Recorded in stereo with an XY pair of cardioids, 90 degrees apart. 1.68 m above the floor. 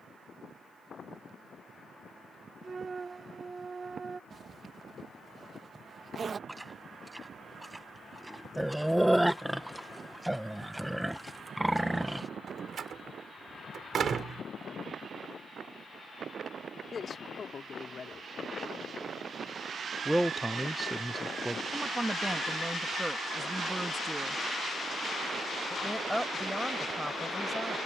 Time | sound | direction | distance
2.6 | a flute | 35° right | ?
4.3 | a zipper | 50° right | ?
6.5 | chewing | 5° right | ?
12.5 | a door slam | 55° right | ?
16.9 | a man speaking | 50° left | ?
20.1 | a man speaking | 5° right | ?
21.7 | a woman speaking | 15° right | ?
25.7 | a woman speaking | straight ahead | ?